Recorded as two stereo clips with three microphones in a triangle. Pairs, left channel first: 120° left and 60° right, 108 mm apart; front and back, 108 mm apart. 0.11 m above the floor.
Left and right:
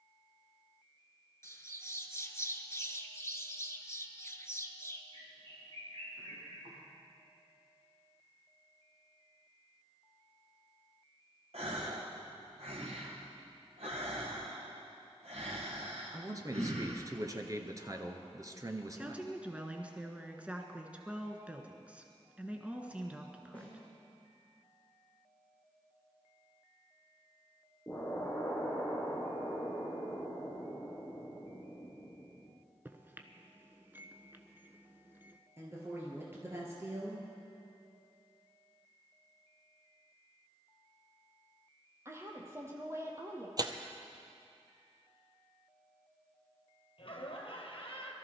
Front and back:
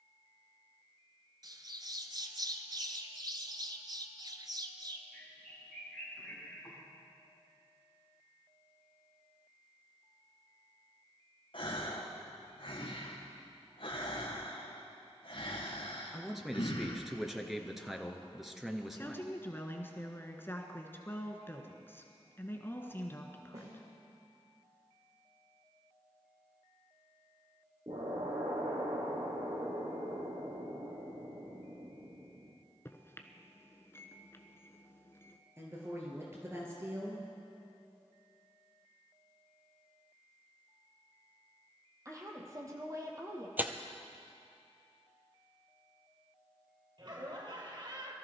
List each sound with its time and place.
1.4 s a bird: 165° left, 0.9 m
5.1 s a bird: 90° right, 6 m
11.5 s a gasp: 40° right, 3.5 m
16.1 s a man speaking: 95° right, 1.4 m
18.9 s a woman speaking: 5° right, 1.4 m
23.5 s a snare drum: 165° right, 6 m
27.9 s an explosion: 160° right, 3 m
32.9 s a microwave: 20° right, 1.0 m
35.6 s a woman speaking: 120° right, 2.5 m
42.0 s a woman speaking: 120° right, 3 m
43.6 s tearing paper: 105° right, 0.9 m
47.0 s laughter: 145° left, 2.5 m